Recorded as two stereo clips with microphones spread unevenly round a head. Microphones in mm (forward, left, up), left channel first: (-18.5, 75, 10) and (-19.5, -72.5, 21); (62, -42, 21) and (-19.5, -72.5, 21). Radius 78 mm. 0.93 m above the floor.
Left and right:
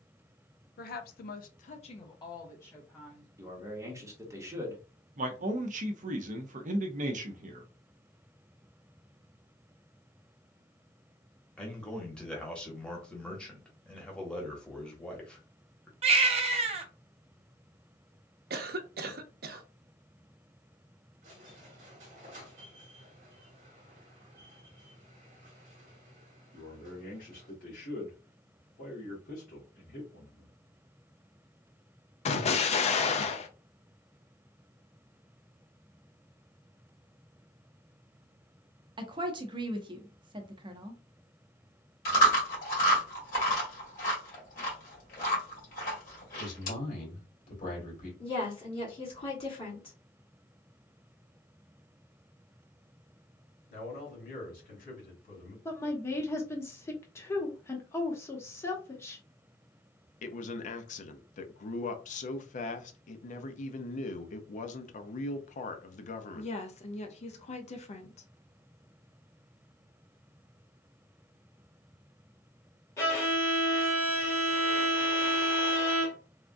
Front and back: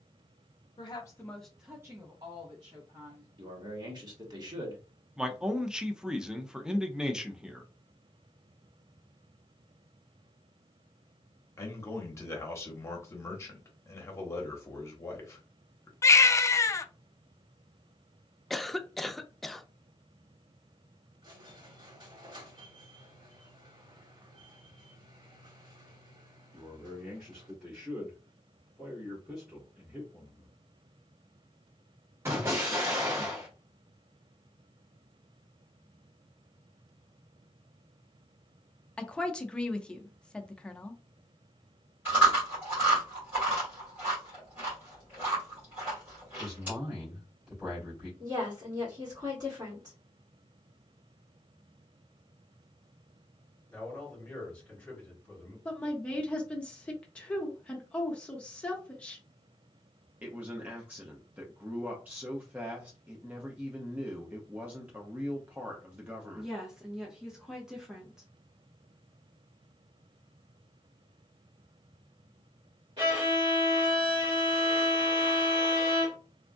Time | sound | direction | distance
0.8 | a woman speaking | 65° left | 0.7 m
3.4 | a man speaking | 160° right | 1.2 m
5.2 | a man speaking | 80° right | 0.6 m
11.6 | a man speaking | 20° left | 1.0 m
16.0 | a baby crying | 35° right | 0.5 m
18.5 | a cough | 70° right | 0.6 m
21.2 | a squeak | 130° right | 1.4 m
26.5 | a man speaking | 115° left | 1.7 m
32.2 | an explosion | 130° left | 0.5 m
39.0 | a woman speaking | 50° right | 0.7 m
42.0 | chewing | 120° left | 2 m
46.4 | a man speaking | 115° left | 1.9 m
48.2 | a woman speaking | 140° left | 2 m
53.7 | a man speaking | 100° left | 2 m
55.6 | a woman speaking | 75° left | 0.8 m
60.2 | a man speaking | 125° left | 0.7 m
66.3 | a woman speaking | 120° left | 0.7 m
73.0 | a violin | 160° left | 1.8 m